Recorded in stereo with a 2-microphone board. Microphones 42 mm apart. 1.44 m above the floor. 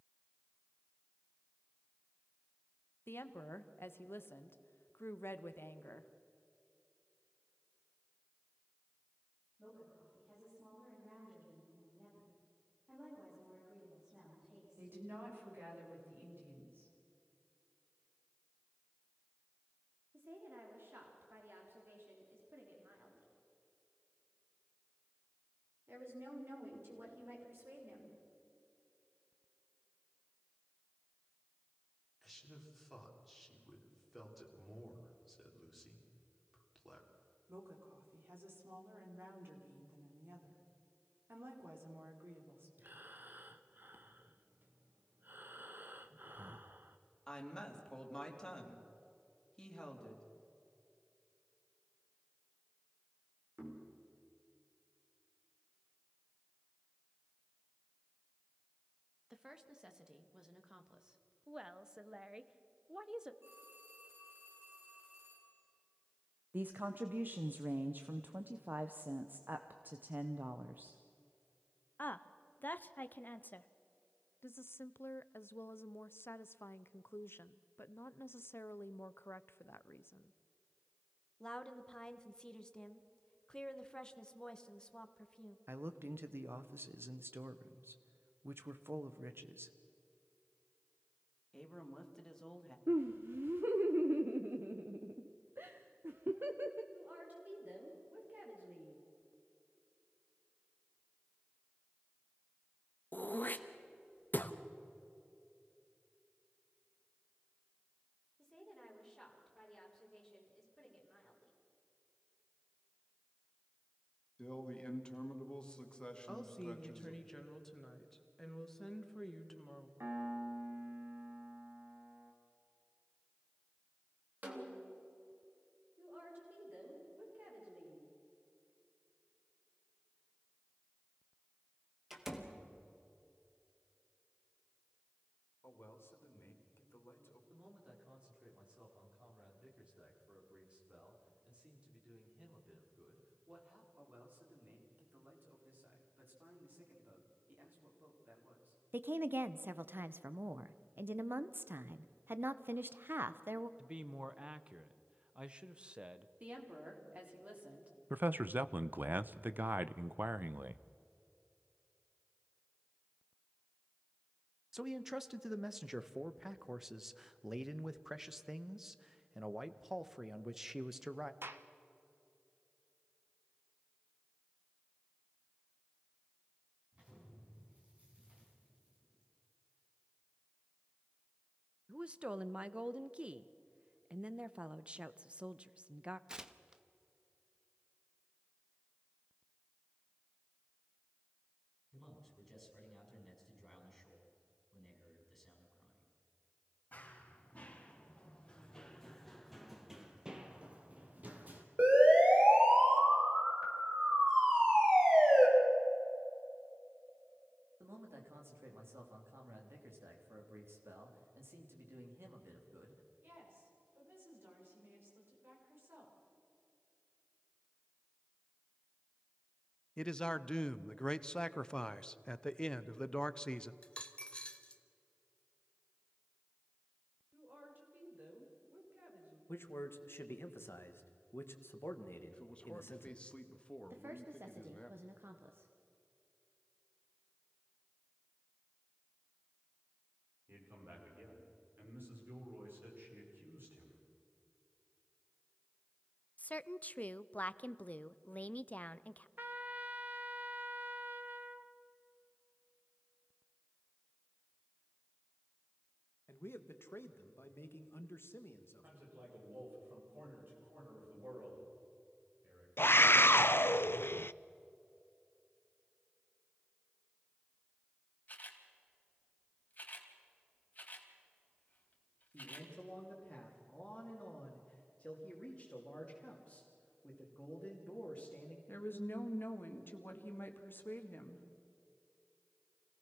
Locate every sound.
3.1 s a woman speaking: 75° left (ahead or behind), 1.2 m
9.6 s a woman speaking: 20° right (ahead or behind), 10 m
14.8 s a woman speaking: 65° right (ahead or behind), 6.5 m
20.1 s a woman speaking: 65° right (ahead or behind), 3 m
25.9 s a woman speaking: 75° right (ahead or behind), 6.5 m
32.2 s a man speaking: 5° right (ahead or behind), 3.5 m
37.5 s a woman speaking: 70° right (ahead or behind), 3.5 m
42.8 s breathing: 55° right (ahead or behind), 1.1 m
47.3 s a woman speaking: 15° left (ahead or behind), 3.5 m
53.6 s knocking: 85° right, 4.5 m
59.3 s a woman speaking: 20° right (ahead or behind), 1.6 m
61.5 s a woman speaking: 20° right (ahead or behind), 1.0 m
63.4 s a phone ringing: 85° right, 9.5 m
66.5 s a woman speaking: 50° right (ahead or behind), 0.8 m
72.0 s a woman speaking: 50° left (ahead or behind), 0.6 m
74.4 s a woman speaking: 75° left (ahead or behind), 0.6 m
81.4 s a woman speaking: 20° left (ahead or behind), 1.3 m
85.7 s a man speaking: 75° right (ahead or behind), 1.1 m
91.5 s a man speaking: 15° left (ahead or behind), 1.9 m
92.9 s laughter: 65° right (ahead or behind), 0.8 m
96.9 s a woman speaking: 45° right (ahead or behind), 4.5 m
103.1 s throat clearing: 50° left (ahead or behind), 1.1 m
108.4 s a woman speaking: centre (ahead or behind), 4 m
114.4 s a man speaking: 25° left (ahead or behind), 2 m
116.3 s a woman speaking: 10° left (ahead or behind), 1.8 m
120.0 s a piano: 70° right (ahead or behind), 3 m
124.4 s a snare drum: 45° right (ahead or behind), 3 m
126.0 s a woman speaking: 60° right (ahead or behind), 5.5 m
132.1 s a door slam: 10° right (ahead or behind), 2.5 m
135.6 s a man speaking: 85° left, 3 m
137.5 s a man speaking: 30° right (ahead or behind), 4.5 m
144.0 s a man speaking: 50° right (ahead or behind), 4.5 m
148.9 s a woman speaking: 60° right (ahead or behind), 0.7 m
153.8 s a man speaking: 25° right (ahead or behind), 0.8 m
156.4 s a woman speaking: 40° right (ahead or behind), 3 m
158.1 s a man speaking: 50° right (ahead or behind), 0.5 m
164.7 s a man speaking: 10° right (ahead or behind), 0.9 m
171.4 s a gunshot: 70° right (ahead or behind), 0.9 m
176.9 s an explosion: 35° right (ahead or behind), 5.5 m
181.9 s a woman speaking: 25° right (ahead or behind), 0.7 m
186.3 s tearing paper: 15° right (ahead or behind), 0.8 m
191.9 s a man speaking: centre (ahead or behind), 6.5 m
196.9 s running footsteps: 40° left (ahead or behind), 3.5 m; by 201.7 s 45° right (ahead or behind), 2.5 m
201.8 s a siren: 40° right (ahead or behind), 5 m; by 205.5 s 20° right (ahead or behind), 6.5 m
207.8 s a man speaking: 85° right, 3.5 m
213.2 s a woman speaking: 70° right (ahead or behind), 6 m
220.0 s a man speaking: 20° left (ahead or behind), 0.7 m
223.8 s a dropped coin: 30° left (ahead or behind), 1.3 m
227.3 s a woman speaking: 50° right (ahead or behind), 5 m
229.5 s a man speaking: 75° left (ahead or behind), 1.5 m
232.3 s a man speaking: 25° left (ahead or behind), 1.5 m
233.9 s a woman speaking: 70° right (ahead or behind), 1.1 m
240.5 s a man speaking: 65° right (ahead or behind), 6 m
246.4 s a woman speaking: 40° left (ahead or behind), 0.5 m
249.4 s a trumpet: 50° right (ahead or behind), 1.1 m
256.3 s a man speaking: 80° left, 1.4 m
258.8 s a man speaking: 65° right (ahead or behind), 9 m
262.8 s a scream: 70° left (ahead or behind), 0.5 m
268.3 s a camera shutter: 45° left (ahead or behind), 2.5 m
272.3 s a man speaking: 20° left (ahead or behind), 2.5 m
278.7 s a woman speaking: 60° left (ahead or behind), 1.9 m